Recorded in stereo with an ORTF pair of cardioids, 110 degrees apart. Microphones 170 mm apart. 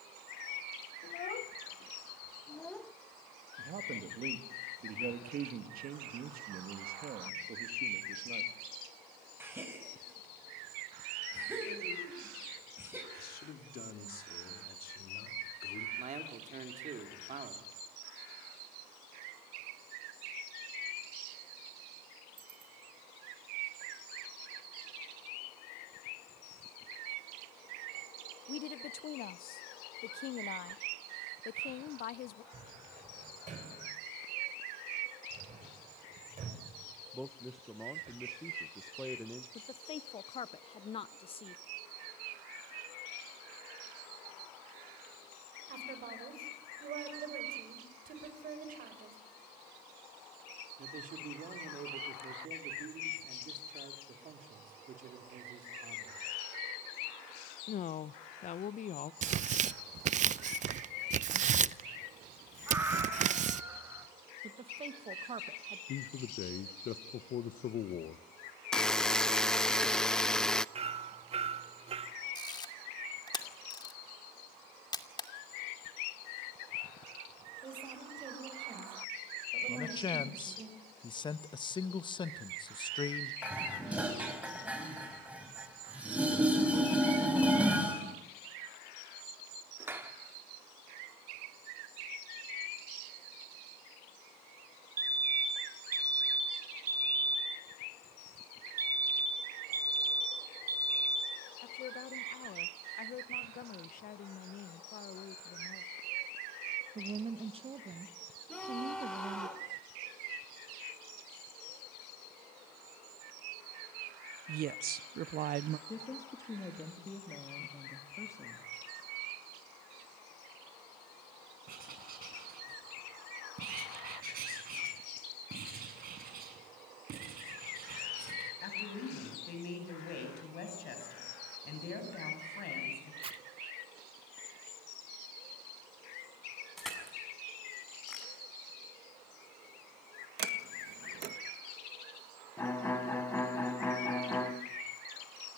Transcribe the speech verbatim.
It happened at late that he had occasion to change the instrument in his hand for his shoemaker's knife. Should have done, sir. I should not go. My uncle turned too to follow. We did it between us, the king and I. The king, by his... Both Miss Lamont and Miss Cecil displayed an interest. But the faithful carpet had not deceived. As for Baldos, you are at liberty to prefer the charges. That they should be well and able to fulfill the duties and discharge the functions which it imposes on them. No, that will be all. With the faithful carpet had... These were the days just before the Civil War. On a chance, he sent a single sentence of strange... After about an hour, I heard Montgomery shouting my name far away to the north. The women and children can neither run. Yes, replied Mo- The difference between identity of man and of person. After leaving, they made their way to Westchester, and there found friends.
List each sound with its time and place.
1.0 s a child speaking: 60° left, 1.4 m; by 2.9 s straight ahead, 1.0 m
3.6 s a man speaking: 60° right, 2.5 m
9.4 s a gasp: 15° right, 6.5 m
13.1 s a man speaking: 60° left, 4 m
16.0 s a man speaking: 45° right, 3.5 m
22.4 s a bicycle bell: 60° right, 9 m
28.5 s a woman speaking: 65° left, 0.6 m
32.5 s a cupboard door: 45° right, 6.5 m
37.1 s a man speaking: straight ahead, 0.8 m
39.5 s a woman speaking: 35° left, 0.7 m
45.7 s a woman speaking: 55° right, 6.5 m
50.8 s a man speaking: 50° right, 4 m
57.7 s a woman speaking: 50° left, 0.7 m
59.2 s tearing paper: 45° right, 0.6 m
62.7 s a cat meowing: 15° right, 3.5 m
64.4 s a woman speaking: 35° right, 1.7 m
65.9 s a man speaking: 55° left, 1.1 m
68.7 s a buzzer: 5° left, 0.6 m
70.8 s hammering: 35° right, 1.6 m
72.3 s a camera shutter: 25° left, 2.5 m
77.6 s a woman speaking: 30° right, 9 m
79.7 s a man speaking: 25° left, 1.1 m
83.4 s dishes clattering: 10° right, 5 m
89.8 s a clap: 15° right, 2.5 m
95.0 s a fire alarm: 55° right, 6.5 m
101.6 s a woman speaking: 55° left, 1.0 m
107.0 s a woman speaking: 35° right, 1.3 m
108.5 s a scream: 5° left, 6 m
114.5 s a woman speaking: 60° right, 0.6 m
115.9 s a woman speaking: 20° left, 2.5 m
121.7 s writing: 60° right, 6.5 m
128.6 s a woman speaking: 70° left, 10 m
133.2 s a zipper: 30° right, 1.0 m
136.8 s crushing: straight ahead, 7 m
140.4 s a sliding door: 70° right, 1.8 m
142.6 s a violin: 15° left, 4 m